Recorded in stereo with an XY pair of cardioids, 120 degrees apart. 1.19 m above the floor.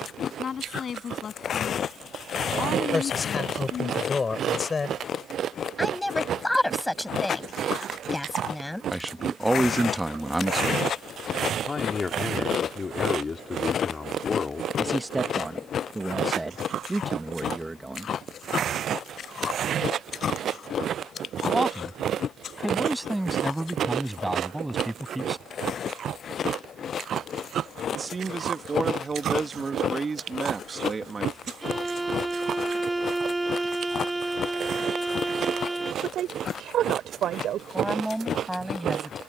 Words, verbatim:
Not a slave was left behind. Percy's hat opened the door and said, I never thought of such a thing, gasped Nan. I shall be always in time when I'm a slave. The pioneer entered new areas to the economic world. As he stepped on it, Llewellyn said, you tell me where you're going. Father, can those things ever become as valuable as people keep saying? It seemed as if one of Hildesmer's raised maps lay at my feet. But I cannot find out. For a moment, Harley hesitated.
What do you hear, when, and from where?
0.4 s a woman speaking: 40° left; by 3.9 s 50° left
2.9 s a man speaking: 30° left
5.8 s a woman speaking: 10° left
8.9 s a man speaking: 5° right
11.5 s a man speaking: 30° left
14.8 s a man speaking: 10° right
21.4 s a man speaking: 5° right
27.9 s a man speaking: 25° right
31.6 s a violin: 10° right
36.0 s a woman speaking: 60° right
37.7 s a woman speaking: 5° right